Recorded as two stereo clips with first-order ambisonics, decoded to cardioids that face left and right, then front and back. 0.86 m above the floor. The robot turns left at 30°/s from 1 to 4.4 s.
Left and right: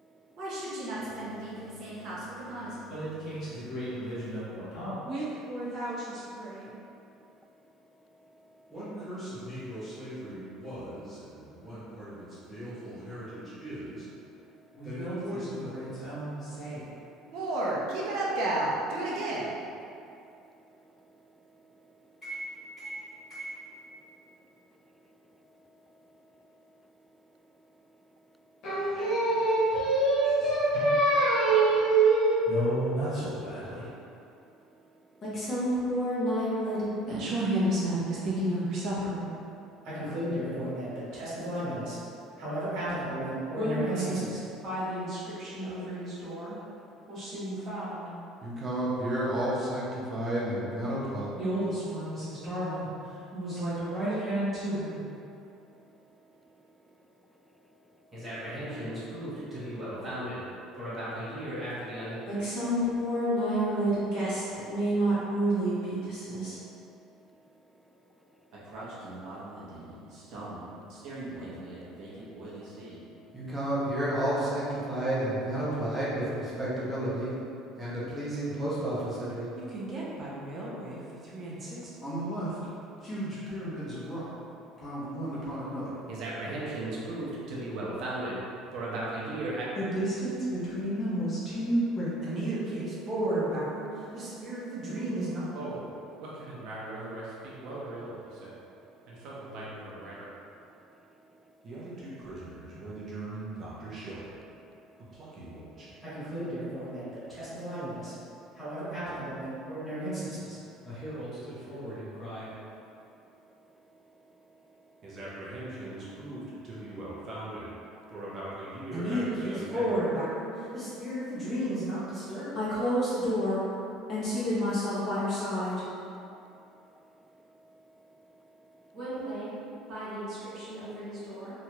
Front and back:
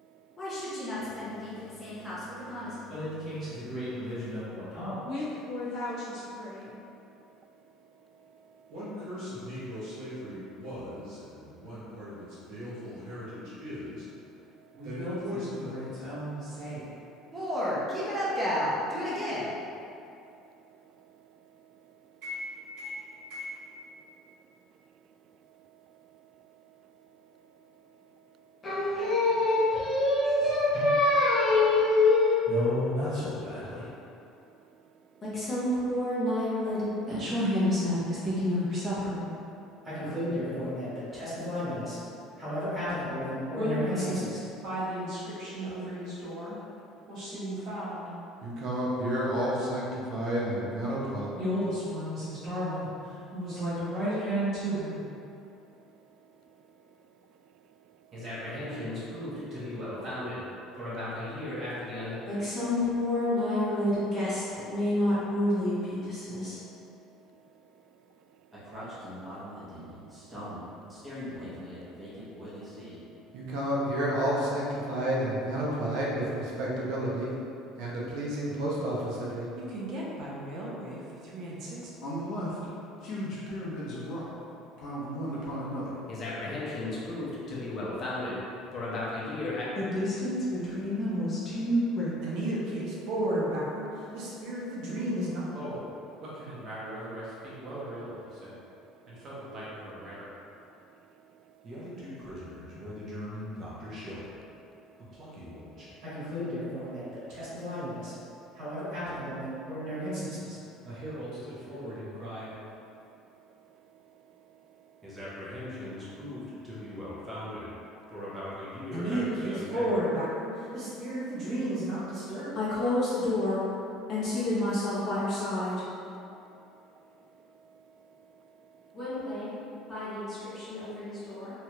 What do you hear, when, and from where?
0.4 s a woman speaking: 70° right, 0.7 m; by 2.8 s 125° right, 0.7 m
2.9 s a man speaking: 135° left, 1.1 m; by 4.9 s 90° left, 1.1 m
5.0 s a woman speaking: 30° right, 1.1 m
8.7 s a man speaking: straight behind, 0.9 m
14.7 s a woman speaking: 145° left, 1.1 m
17.3 s a woman speaking: 105° right, 0.6 m
22.2 s a microwave: 165° left, 1.6 m
28.6 s singing: 75° left, 0.8 m
32.5 s a man speaking: 155° left, 1.5 m
35.2 s a woman speaking: 55° left, 0.6 m
37.1 s a woman speaking: 125° right, 0.6 m
39.9 s a man speaking: 105° right, 1.5 m
43.5 s a woman speaking: 150° right, 1.1 m
48.4 s a man speaking: 155° right, 0.5 m
51.4 s a woman speaking: 175° right, 0.9 m
58.1 s a man speaking: 160° right, 0.9 m
62.3 s a woman speaking: 85° left, 1.9 m
68.5 s a man speaking: 105° right, 0.8 m
73.3 s a man speaking: 175° right, 0.6 m
79.6 s a woman speaking: 155° right, 0.5 m
82.0 s a man speaking: 30° left, 0.9 m
86.1 s a man speaking: 55° right, 0.5 m
89.8 s a woman speaking: 50° left, 0.6 m
92.2 s a man speaking: 155° right, 0.6 m
95.5 s a man speaking: 125° right, 0.7 m
101.6 s a man speaking: 140° right, 0.6 m
106.0 s a man speaking: 175° left, 1.8 m
110.8 s a man speaking: 145° left, 0.7 m
115.0 s a man speaking: 115° right, 0.6 m
118.9 s a man speaking: 175° left, 0.8 m
122.5 s a woman speaking: 45° left, 1.0 m
128.9 s a woman speaking: 60° right, 1.1 m